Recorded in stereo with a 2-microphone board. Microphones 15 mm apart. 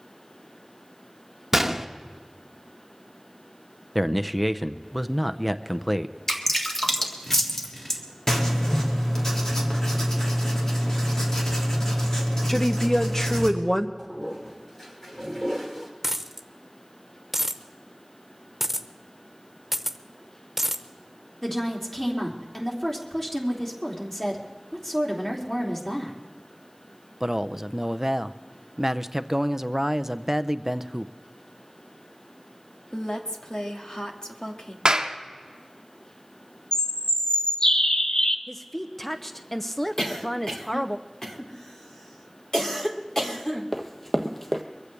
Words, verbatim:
Their initiation was not yet complete. Should he be untrue in one? The giants came up, and the first pushed him with his foot and said, "What sort of an earthworm is that?" But all was of no avail. Matters kept going as awry as a badly bent hoop. Let's play Hot Volcano. His feet touched and slipped upon its horrible...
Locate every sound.
1.5 s a gunshot: 15° right (ahead or behind), 0.9 m
4.0 s a man speaking: 5° left (ahead or behind), 0.6 m
6.3 s dripping: 30° left (ahead or behind), 1.7 m
8.3 s writing: 30° left (ahead or behind), 2.5 m
12.5 s a woman speaking: 20° left (ahead or behind), 0.9 m
14.0 s a toilet flushing: 15° left (ahead or behind), 2.5 m
16.0 s a dropped coin: 15° right (ahead or behind), 0.8 m
21.4 s a woman speaking: 25° left (ahead or behind), 3 m
27.2 s a man speaking: 20° right (ahead or behind), 0.5 m
32.9 s a woman speaking: 45° left (ahead or behind), 1.8 m
34.9 s a clap: 60° right (ahead or behind), 1.1 m
36.7 s a bird: 55° left (ahead or behind), 0.8 m
38.5 s a woman speaking: 15° left (ahead or behind), 0.5 m
40.0 s a cough: 30° left (ahead or behind), 2.5 m
43.7 s running footsteps: 15° left (ahead or behind), 1.3 m